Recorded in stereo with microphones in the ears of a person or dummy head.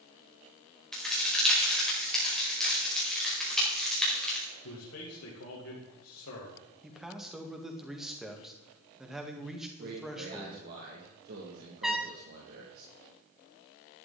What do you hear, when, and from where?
0.9 s a crack: 5° left (ahead or behind), 5 m
4.6 s a man speaking: 70° left (ahead or behind), 2.5 m
6.8 s a man speaking: centre (ahead or behind), 1.9 m
9.8 s a man speaking: 55° right (ahead or behind), 2.5 m
11.8 s a trumpet: centre (ahead or behind), 0.5 m